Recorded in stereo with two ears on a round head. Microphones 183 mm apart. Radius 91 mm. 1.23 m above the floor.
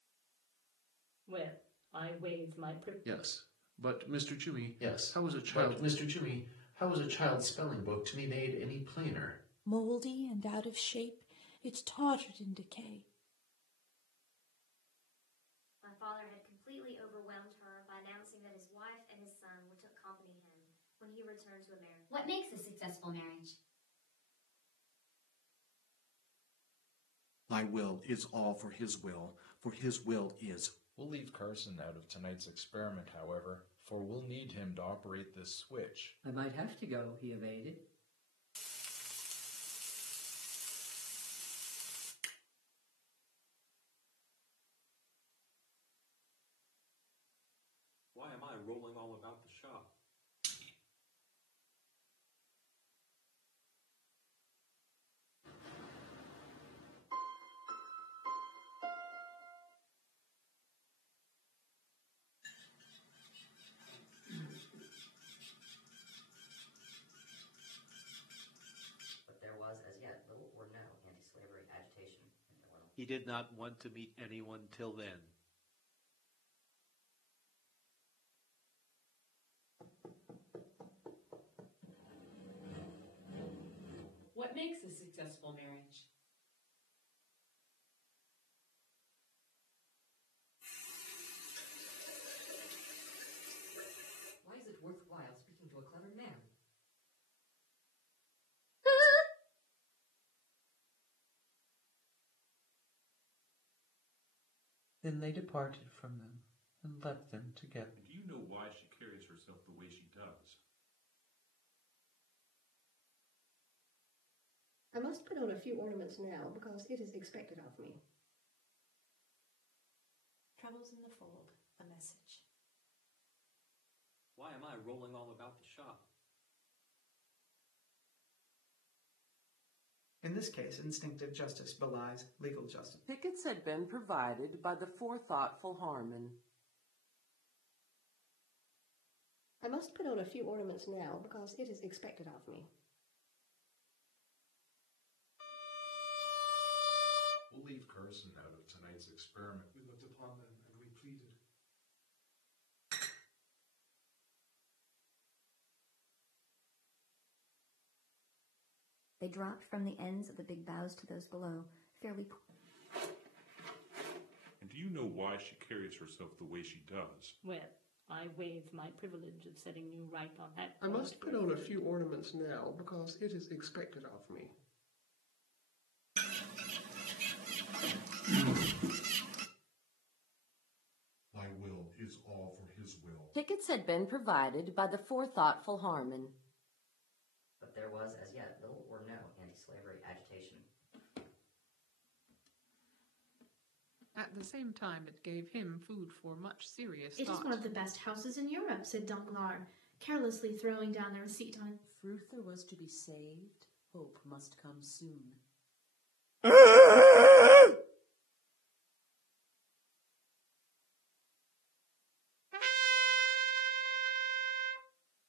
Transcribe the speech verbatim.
Well, I waived my privilege. Yes, but Mister Jimmy, yes, how was a child... But Mister Jimmy, how was a child's spelling book to be made any plainer? Moldy and out of shape, it's tottered in decay. My father had completely overwhelmed her by announcing that his wife and his son were to accompany him when he returned to America. What makes a successful marriage? Thy will is all for his will, for his will is... We'll leave Carson out of tonight's experiment, however, for we'll need him to operate this switch. I might have to go, he evaded. Why am I rolling all about the shop? He did not want to meet anyone till then. What makes a successful marriage? Why is it worthwhile speaking to a clever man? Then they departed from them and left them together. Do you know why she carries herself the way she does? I must put on a few ornaments now because it is expected of me. Troubles in the fold, a message. Why am I rolling all about the shop? In this case, instinctive justice belies legal justice. Tickets had been provided by the forethoughtful Harmon. I must put on a few ornaments now because it is expected of me. We'll leave Carson out of tonight's experiment. We looked upon them and we pleaded. They dropped from the ends of the big boughs to those below, fairly... And do you know why she carries herself the way she does? Well, I waive my privilege of setting you right on that. I must put on a few ornaments now, because it is expected of me. Thy will is all for his will. Tickets had been provided by the forethoughtful Harmon. But there was, as yet, little or no anti-slavery agitation. At the same time, it gave him food for much serious thought. It is one of the best houses in Europe, said Danglars, carelessly throwing down the receipt on it. If Reuther was to be saved, hope must come soon.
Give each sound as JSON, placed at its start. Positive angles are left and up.
{"t": 1.3, "sound": "a woman speaking", "side_deg": -25, "distance_m": 2.5}
{"t": 3.0, "sound": "a man speaking", "side_deg": -60, "distance_m": 1.1}
{"t": 4.8, "sound": "a man speaking", "side_deg": 45, "distance_m": 3.5}
{"t": 9.7, "sound": "a woman speaking", "side_deg": 25, "distance_m": 0.6}
{"t": 15.8, "sound": "a woman speaking", "side_deg": 75, "distance_m": 3.5}
{"t": 22.1, "sound": "a woman speaking", "side_deg": 65, "distance_m": 4.0}
{"t": 27.5, "sound": "a man speaking", "side_deg": 65, "distance_m": 0.8}
{"t": 31.0, "sound": "a man speaking", "side_deg": 30, "distance_m": 0.9}
{"t": 36.2, "sound": "a man speaking", "side_deg": -70, "distance_m": 1.5}
{"t": 38.5, "sound": "frying", "side_deg": 0, "distance_m": 1.4}
{"t": 42.2, "sound": "scissors", "side_deg": -50, "distance_m": 2.5}
{"t": 48.1, "sound": "a man speaking", "side_deg": 20, "distance_m": 2.5}
{"t": 50.4, "sound": "frying", "side_deg": -80, "distance_m": 1.8}
{"t": 55.5, "sound": "an explosion", "side_deg": 70, "distance_m": 2.5}
{"t": 57.1, "sound": "a piano", "side_deg": -20, "distance_m": 0.8}
{"t": 62.4, "sound": "a bird", "side_deg": 55, "distance_m": 5.5}
{"t": 69.3, "sound": "a man speaking", "side_deg": 75, "distance_m": 6.5}
{"t": 73.0, "sound": "a man speaking", "side_deg": 0, "distance_m": 0.7}
{"t": 79.8, "sound": "footsteps", "side_deg": 15, "distance_m": 3.0}
{"t": 81.8, "sound": "sawing", "side_deg": 50, "distance_m": 5.5}
{"t": 84.3, "sound": "a woman speaking", "side_deg": 45, "distance_m": 4.0}
{"t": 90.6, "sound": "a running tap", "side_deg": 70, "distance_m": 6.0}
{"t": 94.4, "sound": "a man speaking", "side_deg": 70, "distance_m": 5.5}
{"t": 98.8, "sound": "singing", "side_deg": 20, "distance_m": 0.9}
{"t": 105.0, "sound": "a woman speaking", "side_deg": 5, "distance_m": 1.0}
{"t": 108.0, "sound": "a man speaking", "side_deg": -75, "distance_m": 2.0}
{"t": 114.9, "sound": "a woman speaking", "side_deg": -45, "distance_m": 2.0}
{"t": 120.6, "sound": "a woman speaking", "side_deg": 35, "distance_m": 2.0}
{"t": 124.4, "sound": "a man speaking", "side_deg": -5, "distance_m": 2.5}
{"t": 130.2, "sound": "a man speaking", "side_deg": 80, "distance_m": 1.9}
{"t": 133.1, "sound": "a woman speaking", "side_deg": -15, "distance_m": 0.8}
{"t": 139.6, "sound": "a woman speaking", "side_deg": 30, "distance_m": 0.8}
{"t": 145.4, "sound": "a violin", "side_deg": 70, "distance_m": 1.1}
{"t": 147.5, "sound": "a man speaking", "side_deg": 80, "distance_m": 3.5}
{"t": 149.7, "sound": "a man speaking", "side_deg": 45, "distance_m": 4.5}
{"t": 152.9, "sound": "a clink", "side_deg": -80, "distance_m": 0.8}
{"t": 159.2, "sound": "a woman speaking", "side_deg": 15, "distance_m": 0.6}
{"t": 162.5, "sound": "a drawer", "side_deg": -55, "distance_m": 1.6}
{"t": 164.6, "sound": "a man speaking", "side_deg": -45, "distance_m": 1.0}
{"t": 167.4, "sound": "a woman speaking", "side_deg": -30, "distance_m": 0.9}
{"t": 170.8, "sound": "a woman speaking", "side_deg": 75, "distance_m": 1.2}
{"t": 176.2, "sound": "a bird", "side_deg": -40, "distance_m": 0.8}
{"t": 178.5, "sound": "an explosion", "side_deg": -35, "distance_m": 2.0}
{"t": 181.3, "sound": "a man speaking", "side_deg": 60, "distance_m": 6.0}
{"t": 183.3, "sound": "a woman speaking", "side_deg": 20, "distance_m": 0.6}
{"t": 187.6, "sound": "a man speaking", "side_deg": 75, "distance_m": 5.0}
{"t": 190.9, "sound": "a drawer", "side_deg": 60, "distance_m": 0.9}
{"t": 194.2, "sound": "a woman speaking", "side_deg": -75, "distance_m": 0.5}
{"t": 197.2, "sound": "a woman speaking", "side_deg": -50, "distance_m": 1.7}
{"t": 201.8, "sound": "a woman speaking", "side_deg": 20, "distance_m": 1.2}
{"t": 206.4, "sound": "a scream", "side_deg": -15, "distance_m": 0.5}
{"t": 212.5, "sound": "a trumpet", "side_deg": -45, "distance_m": 0.6}